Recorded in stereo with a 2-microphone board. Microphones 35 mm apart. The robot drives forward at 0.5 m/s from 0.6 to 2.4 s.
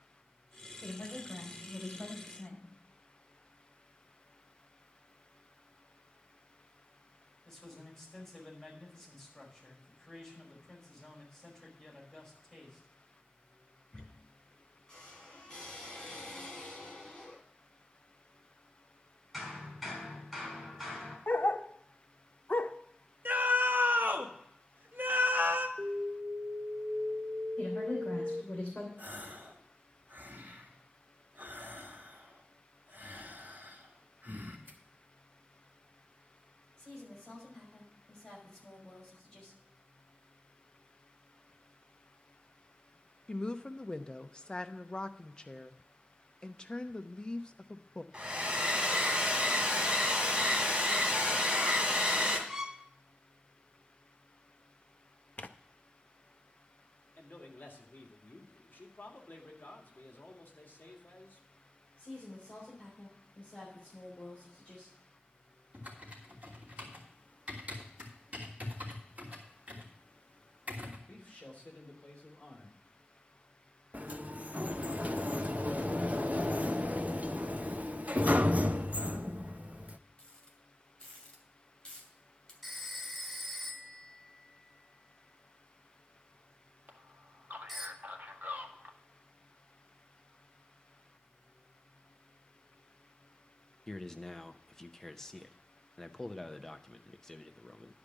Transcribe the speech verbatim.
berbagai kelas dari pemeriksaan. This was an extensive and magnificent structure, the creation of the prince's own eccentric yet august taste. Tidak perlu grasped what is but season with salt and pepper and serve with small boiled sausages. He moved from the window, sat in a rocking chair, and turned the leaves of a book. Knowing less of me than you do, she probably regards me as almost as safe as... Season with salt and pepper and serve with small boiled sausages. Beef shall sit in the place of honor. Here it is now, if you care to see it. And I pulled it out of the document and exhibited the Roman.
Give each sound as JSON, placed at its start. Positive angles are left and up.
{"t": 0.8, "sound": "a woman speaking", "side_deg": 40, "distance_m": 3.5}
{"t": 7.5, "sound": "a man speaking", "side_deg": 10, "distance_m": 5.0}
{"t": 13.9, "sound": "a squeak", "side_deg": 20, "distance_m": 3.0}
{"t": 19.3, "sound": "hammering", "side_deg": 0, "distance_m": 4.5}
{"t": 21.3, "sound": "a dog barking", "side_deg": 55, "distance_m": 0.6}
{"t": 23.2, "sound": "a scream", "side_deg": -60, "distance_m": 1.4}
{"t": 25.8, "sound": "an alarm", "side_deg": -60, "distance_m": 2.5}
{"t": 27.6, "sound": "a woman speaking", "side_deg": 30, "distance_m": 2.5}
{"t": 29.0, "sound": "a gasp", "side_deg": -60, "distance_m": 3.0}
{"t": 34.7, "sound": "a finger snap", "side_deg": -60, "distance_m": 1.8}
{"t": 36.8, "sound": "a woman speaking", "side_deg": 25, "distance_m": 5.5}
{"t": 43.3, "sound": "a woman speaking", "side_deg": 25, "distance_m": 0.8}
{"t": 48.1, "sound": "a hair dryer", "side_deg": -25, "distance_m": 2.5}
{"t": 52.5, "sound": "a violin", "side_deg": -15, "distance_m": 0.5}
{"t": 55.4, "sound": "tearing paper", "side_deg": 45, "distance_m": 0.6}
{"t": 57.2, "sound": "a man speaking", "side_deg": 60, "distance_m": 2.0}
{"t": 62.0, "sound": "a woman speaking", "side_deg": 35, "distance_m": 4.0}
{"t": 65.7, "sound": "typing on a keyboard", "side_deg": -45, "distance_m": 3.0}
{"t": 71.1, "sound": "a man speaking", "side_deg": 35, "distance_m": 3.5}
{"t": 73.9, "sound": "a sliding door", "side_deg": -45, "distance_m": 0.5}
{"t": 80.2, "sound": "a rattle", "side_deg": 25, "distance_m": 2.5}
{"t": 82.6, "sound": "a phone ringing", "side_deg": 0, "distance_m": 1.5}
{"t": 86.9, "sound": "a man speaking", "side_deg": -55, "distance_m": 1.8}
{"t": 93.9, "sound": "a man speaking", "side_deg": 15, "distance_m": 0.8}